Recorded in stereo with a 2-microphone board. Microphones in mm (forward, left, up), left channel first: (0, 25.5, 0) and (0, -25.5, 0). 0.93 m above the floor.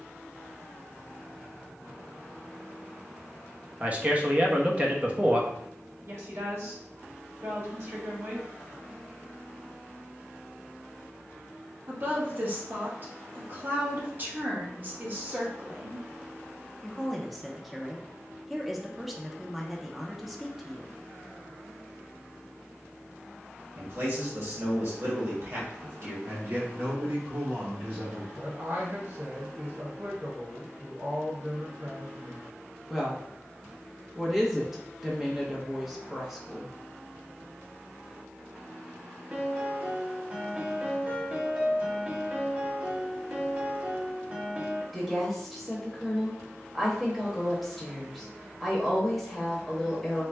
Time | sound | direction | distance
3.8 | a man speaking | 30° right (ahead or behind) | 0.7 m
6.0 | a woman speaking | 65° right (ahead or behind) | 2.0 m
11.9 | a woman speaking | 40° right (ahead or behind) | 1.2 m
16.8 | a woman speaking | 5° right (ahead or behind) | 0.6 m
23.8 | a man speaking | 55° right (ahead or behind) | 1.8 m
26.2 | a man speaking | 65° right (ahead or behind) | 1.9 m
28.3 | a man speaking | 45° right (ahead or behind) | 1.2 m
32.9 | a woman speaking | 5° right (ahead or behind) | 0.9 m
39.3 | a piano | 25° right (ahead or behind) | 0.8 m
44.9 | a woman speaking | centre (ahead or behind) | 1.2 m